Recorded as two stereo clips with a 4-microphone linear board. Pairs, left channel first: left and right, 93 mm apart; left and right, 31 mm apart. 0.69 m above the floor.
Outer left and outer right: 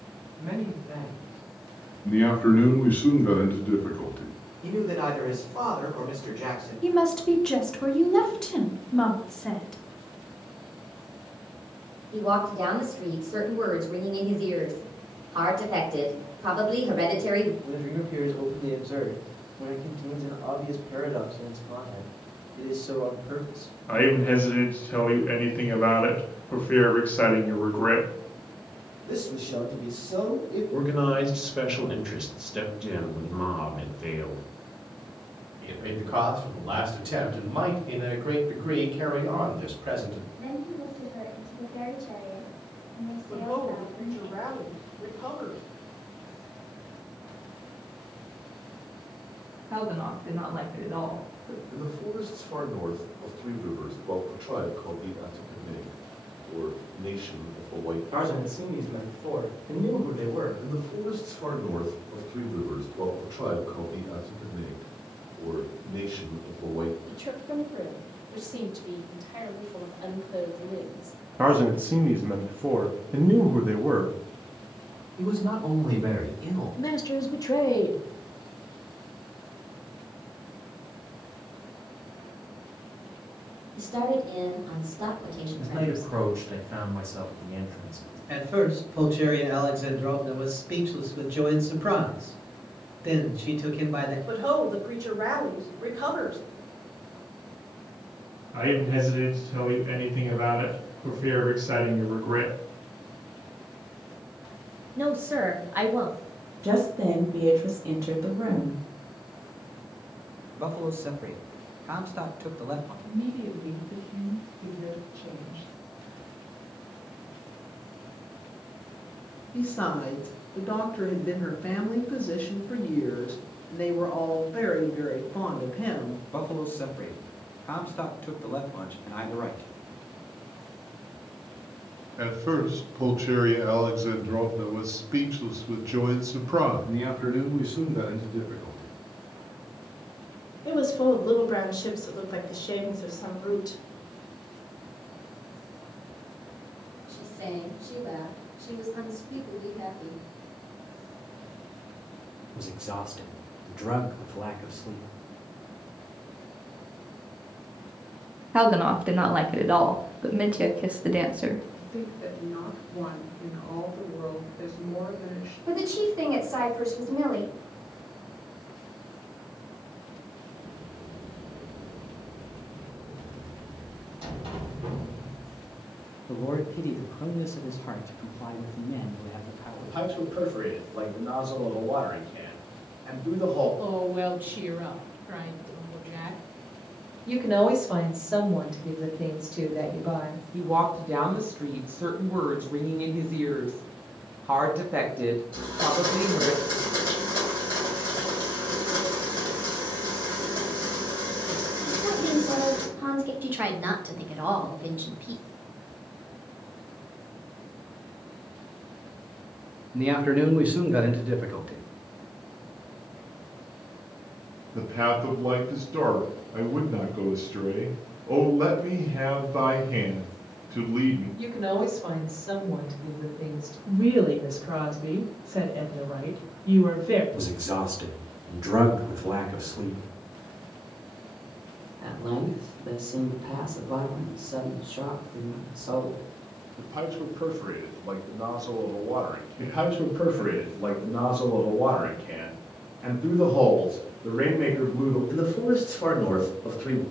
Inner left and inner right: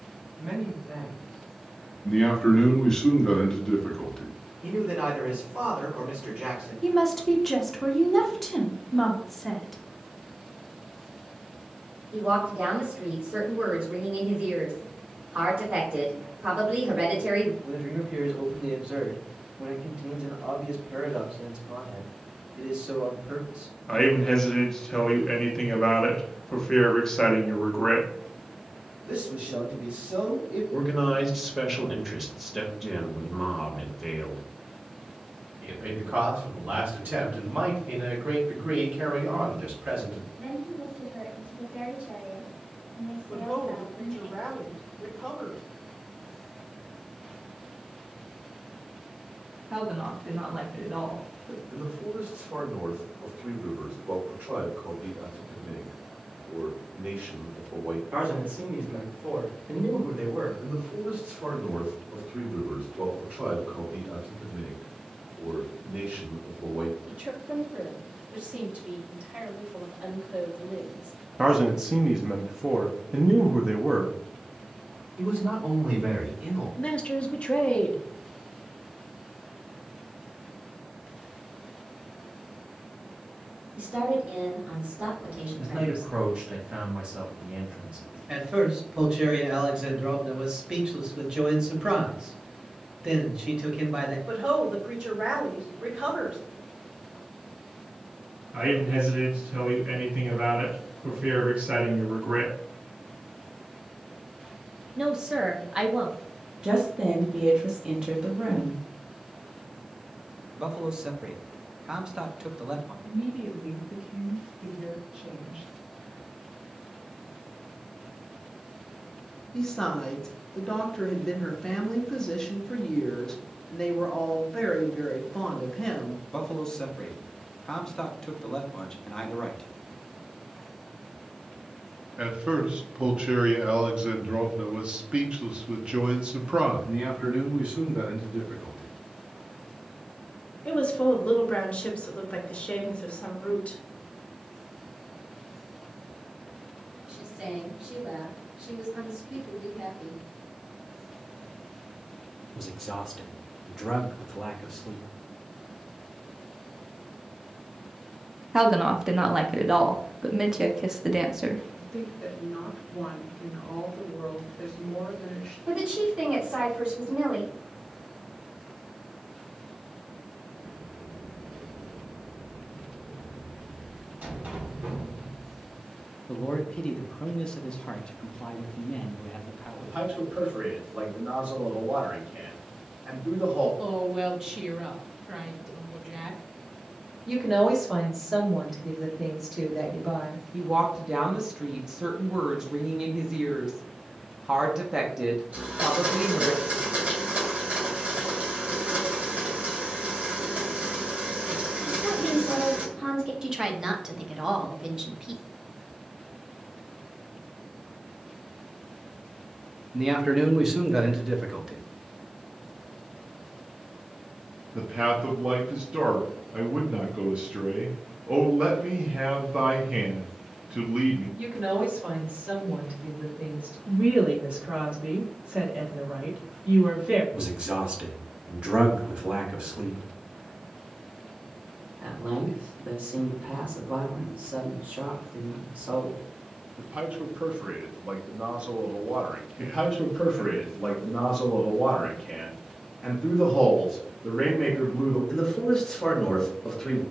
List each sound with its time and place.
0.4 s a man speaking: 20° right (ahead or behind), 0.7 m; by 1.9 s centre (ahead or behind), 1.7 m
2.0 s a man speaking: 20° left (ahead or behind), 0.9 m
4.6 s a man speaking: 55° right (ahead or behind), 1.9 m
6.8 s a woman speaking: 5° left (ahead or behind), 0.7 m
12.1 s a woman speaking: 60° right (ahead or behind), 2 m
17.6 s a man speaking: 35° right (ahead or behind), 1.5 m
23.9 s a man speaking: 20° left (ahead or behind), 0.8 m
29.1 s a man speaking: 50° right (ahead or behind), 1.9 m
30.7 s a man speaking: 5° right (ahead or behind), 0.9 m
35.6 s a man speaking: 70° right (ahead or behind), 1.4 m
40.4 s a woman speaking: 50° right (ahead or behind), 2 m
43.3 s a woman speaking: centre (ahead or behind), 1.3 m
49.7 s a woman speaking: 25° right (ahead or behind), 0.9 m
51.7 s a man speaking: 65° right (ahead or behind), 1.7 m
58.1 s a man speaking: 60° right (ahead or behind), 2.0 m
60.6 s a man speaking: 55° right (ahead or behind), 2 m
67.1 s a woman speaking: 45° right (ahead or behind), 1.4 m
71.4 s a man speaking: 20° right (ahead or behind), 0.5 m
75.2 s a man speaking: 60° right (ahead or behind), 2 m
76.8 s a man speaking: 40° left (ahead or behind), 0.6 m
83.8 s a woman speaking: 55° right (ahead or behind), 2 m
85.6 s a man speaking: 30° right (ahead or behind), 0.9 m
88.3 s a man speaking: 25° right (ahead or behind), 1.1 m
94.3 s a woman speaking: 40° right (ahead or behind), 1.7 m
98.5 s a man speaking: 45° right (ahead or behind), 2 m
105.0 s a woman speaking: 20° right (ahead or behind), 0.5 m
106.6 s a woman speaking: 30° right (ahead or behind), 0.7 m
110.5 s a man speaking: 25° right (ahead or behind), 0.5 m
113.0 s a woman speaking: 30° right (ahead or behind), 0.9 m
119.5 s a woman speaking: 15° left (ahead or behind), 0.8 m
126.3 s a man speaking: 20° left (ahead or behind), 0.6 m
132.2 s a man speaking: 35° right (ahead or behind), 0.6 m
136.8 s a man speaking: 55° right (ahead or behind), 2 m
140.7 s a woman speaking: 45° left (ahead or behind), 0.8 m
147.1 s a woman speaking: 35° right (ahead or behind), 1.4 m
152.5 s a man speaking: 10° right (ahead or behind), 1.1 m
158.5 s a woman speaking: 15° right (ahead or behind), 0.5 m
161.7 s a woman speaking: 15° left (ahead or behind), 1.3 m
165.7 s a woman speaking: 35° right (ahead or behind), 2 m
170.6 s a sliding door: 70° right (ahead or behind), 1.5 m
176.3 s a man speaking: 30° left (ahead or behind), 0.5 m
179.8 s a man speaking: 55° right (ahead or behind), 1.7 m
183.8 s a woman speaking: 20° right (ahead or behind), 0.7 m
187.3 s a woman speaking: 10° right (ahead or behind), 1.2 m
190.5 s a woman speaking: 20° right (ahead or behind), 0.6 m
195.5 s a blender: 60° right (ahead or behind), 1.9 m
201.9 s a woman speaking: 25° right (ahead or behind), 1.6 m
203.4 s a woman speaking: 20° right (ahead or behind), 0.7 m
209.9 s a man speaking: 15° right (ahead or behind), 0.6 m
214.8 s a man speaking: 35° right (ahead or behind), 0.6 m
221.4 s a woman speaking: 55° right (ahead or behind), 1.4 m
223.9 s a woman speaking: 40° right (ahead or behind), 1.3 m
227.3 s a man speaking: 40° right (ahead or behind), 1.5 m
232.0 s a man speaking: 60° right (ahead or behind), 1.4 m
236.8 s a man speaking: 40° right (ahead or behind), 0.6 m
239.6 s a man speaking: 10° right (ahead or behind), 0.8 m
245.3 s a man speaking: 20° left (ahead or behind), 1.1 m